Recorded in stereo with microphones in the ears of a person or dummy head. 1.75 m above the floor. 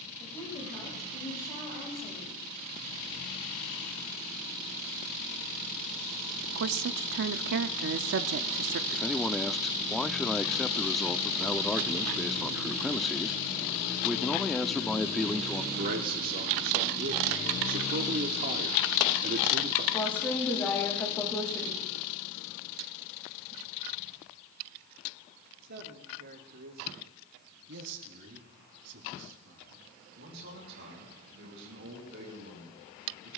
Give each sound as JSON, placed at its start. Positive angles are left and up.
{"t": 0.2, "sound": "a woman speaking", "side_deg": 30, "distance_m": 6.5}
{"t": 6.5, "sound": "a woman speaking", "side_deg": -65, "distance_m": 0.6}
{"t": 8.9, "sound": "a man speaking", "side_deg": 10, "distance_m": 0.6}
{"t": 15.7, "sound": "a man speaking", "side_deg": -40, "distance_m": 1.0}
{"t": 19.9, "sound": "a woman speaking", "side_deg": 20, "distance_m": 2.5}
{"t": 25.6, "sound": "a man speaking", "side_deg": -65, "distance_m": 2.5}
{"t": 27.7, "sound": "a man speaking", "side_deg": -60, "distance_m": 3.0}
{"t": 30.1, "sound": "a man speaking", "side_deg": -50, "distance_m": 5.5}